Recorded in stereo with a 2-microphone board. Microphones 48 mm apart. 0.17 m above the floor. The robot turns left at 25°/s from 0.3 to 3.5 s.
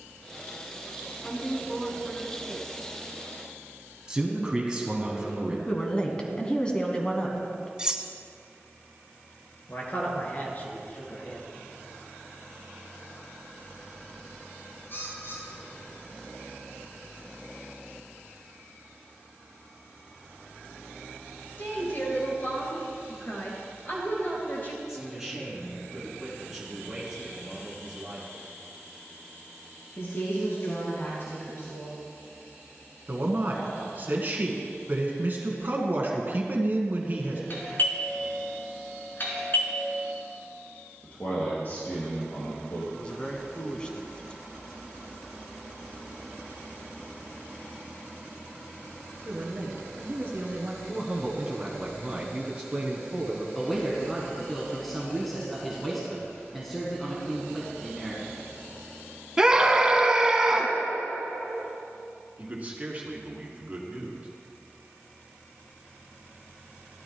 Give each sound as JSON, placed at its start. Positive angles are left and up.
{"t": 1.2, "sound": "a woman speaking", "azimuth_deg": 20, "distance_m": 1.5}
{"t": 4.1, "sound": "a man speaking", "side_deg": -20, "distance_m": 1.3}
{"t": 5.7, "sound": "a woman speaking", "side_deg": 20, "distance_m": 1.3}
{"t": 7.8, "sound": "cutlery clinking", "side_deg": -15, "distance_m": 0.6}
{"t": 9.7, "sound": "a man speaking", "side_deg": 35, "distance_m": 2.5}
{"t": 14.9, "sound": "a bird", "side_deg": 50, "distance_m": 3.5}
{"t": 21.6, "sound": "a woman speaking", "side_deg": 40, "distance_m": 3.5}
{"t": 24.9, "sound": "a man speaking", "side_deg": -10, "distance_m": 4.0}
{"t": 30.0, "sound": "a woman speaking", "side_deg": 60, "distance_m": 3.0}
{"t": 33.1, "sound": "a man speaking", "side_deg": -45, "distance_m": 1.7}
{"t": 37.5, "sound": "a doorbell", "side_deg": 50, "distance_m": 2.5}
{"t": 41.0, "sound": "a man speaking", "side_deg": 40, "distance_m": 3.5}
{"t": 42.9, "sound": "a man speaking", "side_deg": 20, "distance_m": 1.2}
{"t": 49.2, "sound": "a woman speaking", "side_deg": -45, "distance_m": 1.6}
{"t": 50.9, "sound": "a man speaking", "side_deg": -25, "distance_m": 1.4}
{"t": 53.5, "sound": "a man speaking", "side_deg": 0, "distance_m": 1.7}
{"t": 59.4, "sound": "a scream", "side_deg": -15, "distance_m": 1.2}
{"t": 62.4, "sound": "a man speaking", "side_deg": -35, "distance_m": 2.5}